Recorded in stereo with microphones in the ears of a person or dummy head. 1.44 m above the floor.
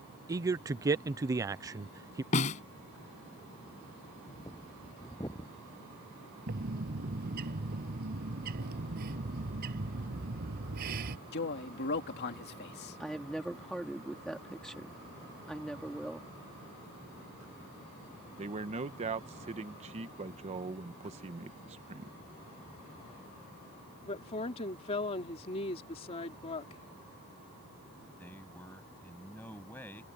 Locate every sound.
0.3 s a man speaking: 15° right (ahead or behind)
2.3 s a snare drum: 35° left (ahead or behind)
4.3 s breathing: 15° left (ahead or behind)
6.5 s a bird: 50° right (ahead or behind)
11.3 s a man speaking: 50° left (ahead or behind)
13.0 s a woman speaking: 5° left (ahead or behind)
18.4 s a man speaking: 25° right (ahead or behind)
24.0 s a woman speaking: 30° left (ahead or behind)
28.2 s a man speaking: 10° left (ahead or behind)